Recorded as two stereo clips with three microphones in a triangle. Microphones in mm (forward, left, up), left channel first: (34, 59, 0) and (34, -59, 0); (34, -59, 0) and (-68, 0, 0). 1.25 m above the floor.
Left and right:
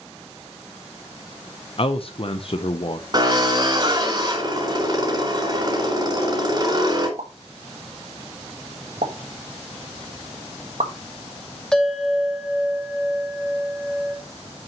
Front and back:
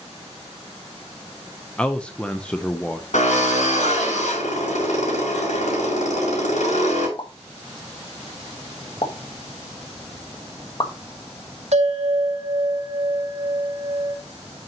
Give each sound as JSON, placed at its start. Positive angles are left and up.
{"t": 1.8, "sound": "a man speaking", "azimuth_deg": 50, "distance_m": 0.7}
{"t": 3.1, "sound": "a drill", "azimuth_deg": -35, "distance_m": 5.5}
{"t": 7.2, "sound": "a pop", "azimuth_deg": -80, "distance_m": 1.3}
{"t": 11.7, "sound": "a bell", "azimuth_deg": 175, "distance_m": 2.0}